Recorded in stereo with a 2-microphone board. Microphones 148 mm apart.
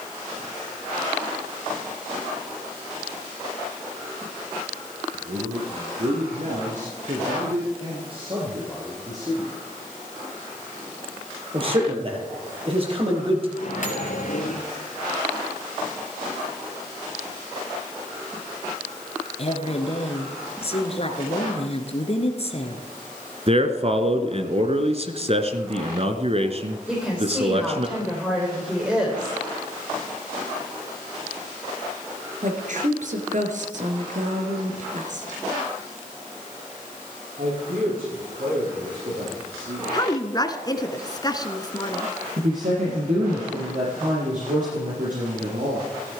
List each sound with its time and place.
5.1 s a man speaking: 65° right (ahead or behind), 4 m; by 9.6 s 20° right (ahead or behind), 5 m
11.5 s a man speaking: 40° right (ahead or behind), 5 m
13.6 s a microwave: 60° left (ahead or behind), 2.5 m
19.4 s a woman speaking: 45° left (ahead or behind), 2 m
23.5 s a man speaking: 45° right (ahead or behind), 1.6 m
26.9 s a woman speaking: 5° right (ahead or behind), 8 m
32.4 s a woman speaking: 60° right (ahead or behind), 3 m
37.4 s a man speaking: 75° right (ahead or behind), 8 m
39.9 s a woman speaking: 25° left (ahead or behind), 1.5 m
42.4 s a woman speaking: 65° right (ahead or behind), 4.5 m